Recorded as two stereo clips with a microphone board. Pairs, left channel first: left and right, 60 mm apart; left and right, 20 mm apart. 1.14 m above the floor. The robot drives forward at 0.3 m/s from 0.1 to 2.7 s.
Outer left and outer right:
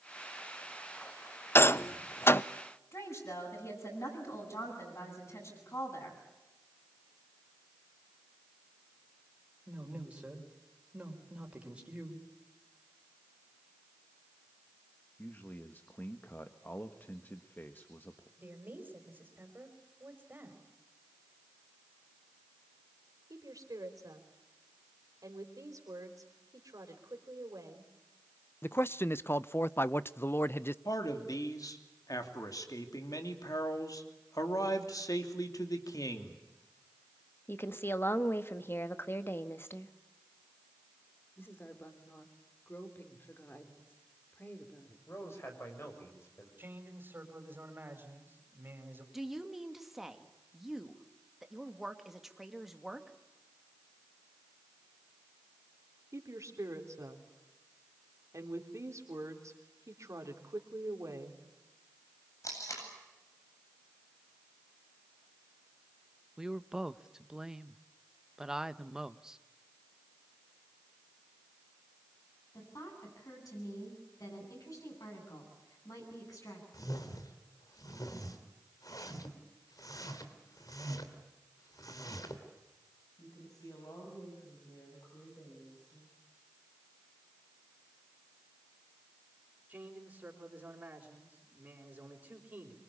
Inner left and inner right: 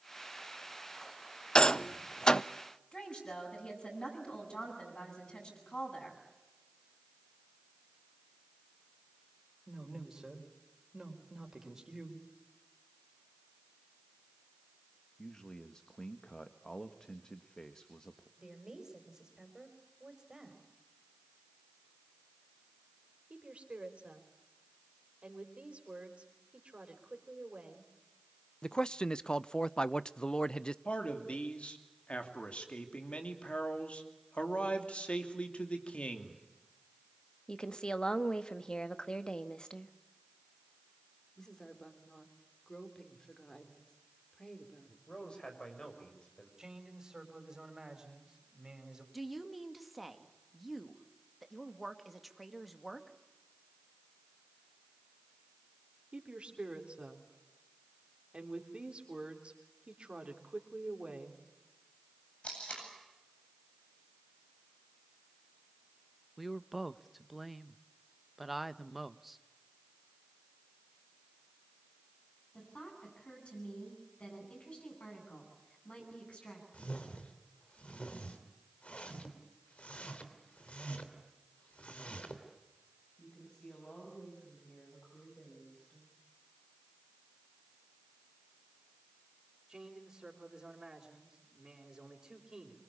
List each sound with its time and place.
1.6 s a rattle: 40° left (ahead or behind), 0.6 m
2.9 s a woman speaking: 55° left (ahead or behind), 9 m
9.7 s a man speaking: 20° right (ahead or behind), 4 m
15.2 s a man speaking: 35° left (ahead or behind), 1.4 m
18.4 s a woman speaking: 35° right (ahead or behind), 4.5 m
23.3 s a woman speaking: 75° right (ahead or behind), 4 m
28.6 s a man speaking: 40° left (ahead or behind), 0.6 m
30.9 s a man speaking: 80° left, 3 m
37.5 s a woman speaking: 40° left (ahead or behind), 1.3 m
41.4 s a woman speaking: 35° left (ahead or behind), 4 m
45.1 s a man speaking: 45° left (ahead or behind), 6 m
46.6 s a man speaking: 35° right (ahead or behind), 4.5 m
49.1 s a woman speaking: 5° right (ahead or behind), 2 m
56.1 s a woman speaking: 55° right (ahead or behind), 3.5 m
62.4 s tape being pulled: 60° left (ahead or behind), 9 m
66.4 s a woman speaking: 10° right (ahead or behind), 0.9 m
72.5 s a woman speaking: 75° left (ahead or behind), 9 m
76.7 s a whoosh: 75° left (ahead or behind), 3 m
83.2 s a woman speaking: 80° left, 7 m
89.7 s a man speaking: 30° right (ahead or behind), 4 m